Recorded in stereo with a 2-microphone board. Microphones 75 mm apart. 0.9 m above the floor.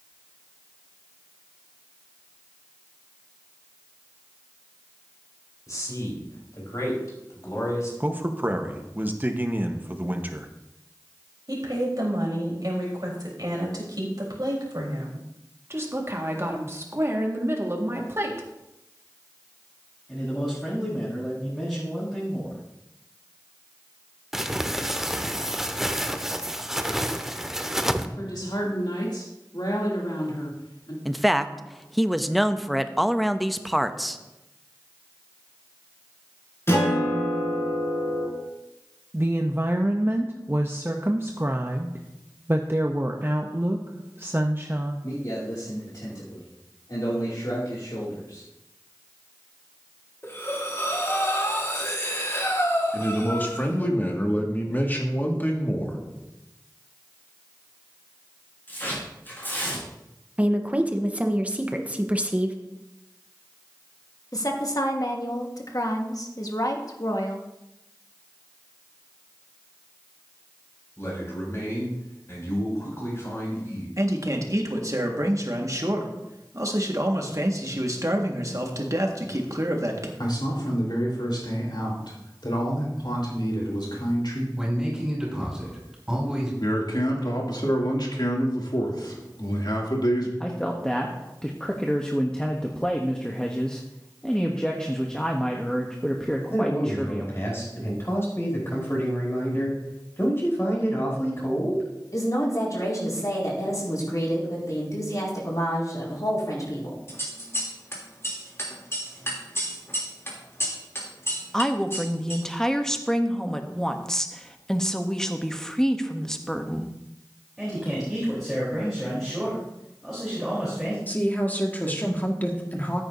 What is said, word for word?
The sea, the great, the glorious Gopher Prairie was digging in for the winter. He paid the money and requested Anna to keep the plate for him. Just look how I got him square in the middle of my plate. And in the most friendly manner, let me mention one thing more. Her disheartened knights rallied around her. In fact, he was known for it all around these parts. The environment was circumscribed, but there were outlook, sunshine. Miguel listened attentively and only shrugged his shoulders. And in the most friendly manner, let me mention one thing more. I am acquainted with some of your secrets, you perceive. The set-aside manual to crimes is right royal. Let it remain, and you will quickly find ease. And he can't eat what Sarah brings her, I'm sure. Also, she'd almost fancy she was starving herself to death to keep clear of that. I saw from the very first day out that all that plot needed was kind treatment. When making a deposit, always... Near a camp opposite our lunch cairn of the fourth. Only half a day's... I felt that, to cricketers who intended to play Mister Hedges, any objections which I might urge would appear quite trivial. Passed and tossed me the comforting reminder, don't you find it awfully cold? It is no exaggeration to say that Edison was greeted with the enthusiastic homage of the whole French people. I will bring the entire spring home at once, and so we shall be freed from this burden. And he can't eat what Sarah brings her, I'm sure. Also, she'd almost fancy. See how Sir Tristram hunted and hawked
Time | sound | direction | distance
5.7 | a man speaking | 45° left (ahead or behind) | 4 m
8.0 | a man speaking | 25° right (ahead or behind) | 1.0 m
11.5 | a woman speaking | 55° right (ahead or behind) | 4 m
15.7 | a woman speaking | 35° right (ahead or behind) | 1.7 m
20.1 | a man speaking | 10° left (ahead or behind) | 4.5 m
24.3 | crumpling | 5° right (ahead or behind) | 0.7 m
28.2 | a woman speaking | 70° left (ahead or behind) | 2.5 m
31.1 | a man speaking | centre (ahead or behind) | 0.6 m
36.7 | a guitar | 35° left (ahead or behind) | 6.5 m
39.1 | a woman speaking | 30° right (ahead or behind) | 0.7 m
45.0 | a man speaking | 60° left (ahead or behind) | 2.5 m
50.2 | breathing | 35° left (ahead or behind) | 1.7 m
52.9 | a man speaking | 25° left (ahead or behind) | 1.9 m
58.7 | tearing paper | 25° left (ahead or behind) | 5.5 m
60.4 | a woman speaking | 20° right (ahead or behind) | 0.9 m
64.3 | a woman speaking | 55° left (ahead or behind) | 1.4 m
71.0 | a man speaking | 35° left (ahead or behind) | 6.5 m
74.0 | a man speaking | 50° right (ahead or behind) | 1.7 m
80.2 | a man speaking | 75° left (ahead or behind) | 4 m
84.6 | a man speaking | 10° right (ahead or behind) | 6 m
86.6 | a man speaking | 65° left (ahead or behind) | 2.5 m
90.4 | a man speaking | 10° left (ahead or behind) | 0.9 m
96.5 | a man speaking | 35° left (ahead or behind) | 5.5 m
102.1 | a woman speaking | 50° left (ahead or behind) | 4.5 m
107.1 | scissors | 35° left (ahead or behind) | 3 m
111.5 | a woman speaking | 10° left (ahead or behind) | 0.9 m
117.6 | a man speaking | 5° right (ahead or behind) | 4 m
121.1 | a woman speaking | 25° left (ahead or behind) | 1.8 m